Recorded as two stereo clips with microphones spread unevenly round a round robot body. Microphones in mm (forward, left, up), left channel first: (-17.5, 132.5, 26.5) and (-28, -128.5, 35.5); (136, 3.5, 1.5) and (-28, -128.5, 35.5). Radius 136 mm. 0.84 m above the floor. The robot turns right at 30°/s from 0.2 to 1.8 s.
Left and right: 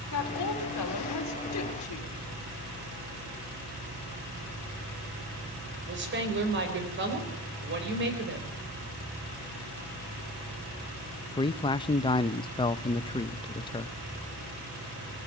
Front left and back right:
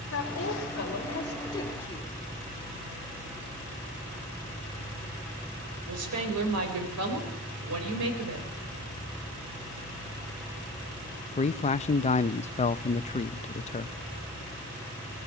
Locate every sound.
0.1 s a woman speaking: 70° left, 3 m; by 2.1 s 120° left, 3 m
5.9 s a woman speaking: 140° right, 4.5 m
11.4 s a man speaking: 25° left, 0.5 m